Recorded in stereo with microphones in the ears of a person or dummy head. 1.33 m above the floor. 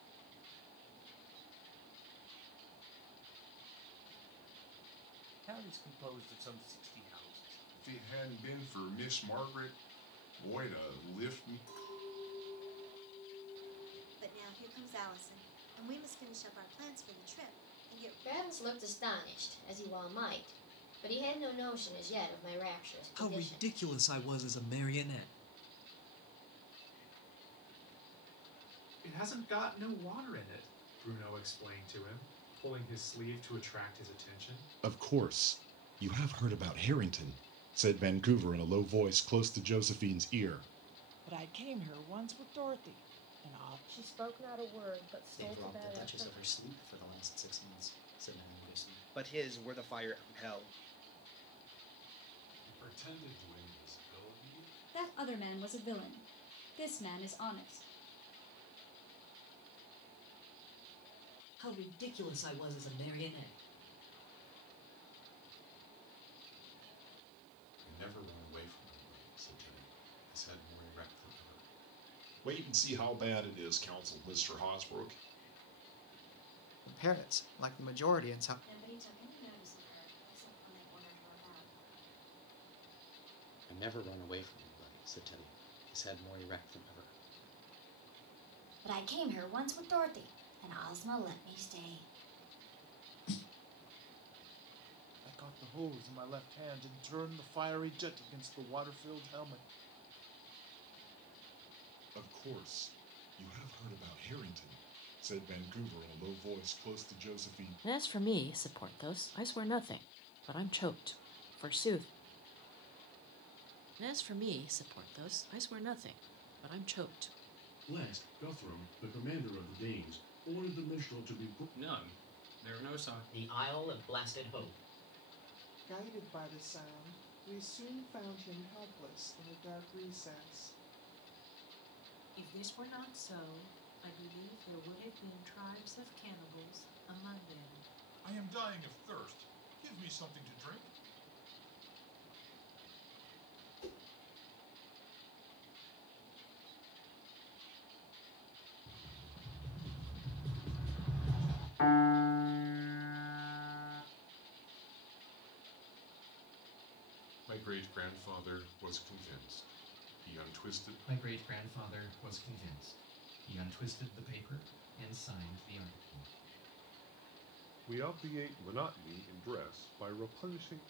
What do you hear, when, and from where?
5.5 s a man speaking: 15° right (ahead or behind), 1.3 m
7.8 s a man speaking: 70° left (ahead or behind), 1.9 m
11.7 s a clink: 60° left (ahead or behind), 4.5 m
14.2 s a woman speaking: 80° right, 1.5 m
18.2 s a woman speaking: 45° left (ahead or behind), 3 m
23.2 s a man speaking: 75° left (ahead or behind), 0.9 m
29.0 s a man speaking: 60° left (ahead or behind), 4 m
34.8 s a man speaking: 45° right (ahead or behind), 0.5 m
41.3 s a woman speaking: 35° right (ahead or behind), 0.6 m
43.9 s a woman speaking: 10° right (ahead or behind), 1.3 m
45.4 s a man speaking: 85° left, 1.8 m
49.1 s a man speaking: centre (ahead or behind), 0.9 m
52.6 s a man speaking: 70° left (ahead or behind), 5 m
54.9 s a woman speaking: 30° left (ahead or behind), 1.1 m
61.6 s a man speaking: 80° left, 1.7 m
67.9 s a man speaking: 75° left (ahead or behind), 3.5 m
72.4 s a man speaking: 80° right, 2.5 m
76.9 s a man speaking: 75° left (ahead or behind), 0.8 m
78.7 s a woman speaking: 70° left (ahead or behind), 4 m
83.7 s a man speaking: 20° left (ahead or behind), 1.1 m
88.8 s a woman speaking: 80° right, 2.5 m
93.3 s a snare drum: 55° left (ahead or behind), 0.5 m
95.2 s a man speaking: 25° right (ahead or behind), 1.0 m
102.2 s a man speaking: 40° right (ahead or behind), 1.4 m
107.8 s a woman speaking: 25° left (ahead or behind), 0.6 m
114.0 s a woman speaking: 65° right (ahead or behind), 0.8 m
117.9 s a man speaking: 60° left (ahead or behind), 3.5 m
121.7 s a man speaking: 80° right, 2 m
123.3 s a man speaking: 35° left (ahead or behind), 2.5 m
125.9 s a woman speaking: 25° left (ahead or behind), 1.4 m
132.4 s a woman speaking: 85° left, 1.9 m
138.2 s a man speaking: 75° right (ahead or behind), 1.9 m
143.8 s a whoosh: 40° left (ahead or behind), 3.5 m
148.9 s a rattle: centre (ahead or behind), 1.0 m
151.8 s a piano: 60° left (ahead or behind), 3.5 m
157.5 s a man speaking: 85° left, 1.8 m
161.1 s a man speaking: 55° left (ahead or behind), 5 m
167.9 s a man speaking: 20° right (ahead or behind), 0.6 m